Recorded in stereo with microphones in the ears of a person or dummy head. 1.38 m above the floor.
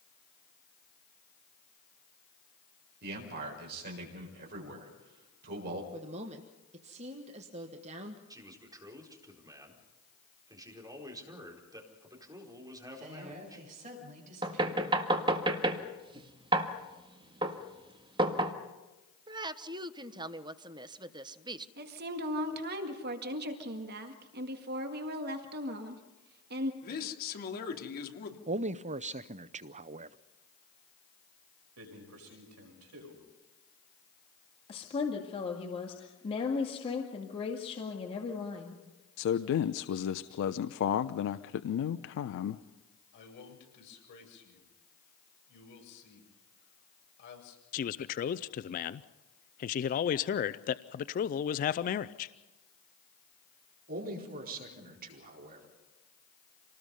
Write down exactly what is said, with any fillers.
The Empire is sending him everywhere. Tobal... For the moment, it seemed as though the down... She was betrothed to the man, and she had always heard that a betrothal was half a marriage. They suddenly disappeared. Perhaps you can tell me what's amiss with this beast. It seemed a long time before Ginger came back, and before we were left alone. And this similarity is worth... Only for a second or two, however. Bidden perceived him, too. A splendid fellow he was, manly strength and grace showing in every line. So dense was this pleasant fog that I could at no time... I won't disgrace you. You will see. I'll... She was betrothed to the man, and she had always heard that a betrothal was half a marriage. Only for a second or two,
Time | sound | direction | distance
3.0 | a man speaking | 55° right (ahead or behind) | 4.5 m
5.9 | a woman speaking | 35° right (ahead or behind) | 1.3 m
8.3 | a man speaking | 20° right (ahead or behind) | 4 m
12.9 | a woman speaking | 40° right (ahead or behind) | 6.5 m
14.4 | knocking | 25° right (ahead or behind) | 1.7 m
19.3 | a woman speaking | 25° right (ahead or behind) | 1.1 m
21.8 | a woman speaking | 55° right (ahead or behind) | 1.9 m
26.8 | a man speaking | 50° left (ahead or behind) | 2.5 m
28.5 | a man speaking | 40° right (ahead or behind) | 0.5 m
31.8 | a man speaking | 85° right | 5 m
34.7 | a woman speaking | 30° left (ahead or behind) | 2.0 m
39.2 | a man speaking | 65° left (ahead or behind) | 0.8 m
43.1 | a man speaking | 60° left (ahead or behind) | 7.5 m
47.7 | a man speaking | 35° left (ahead or behind) | 0.5 m
53.9 | a man speaking | 50° right (ahead or behind) | 4.5 m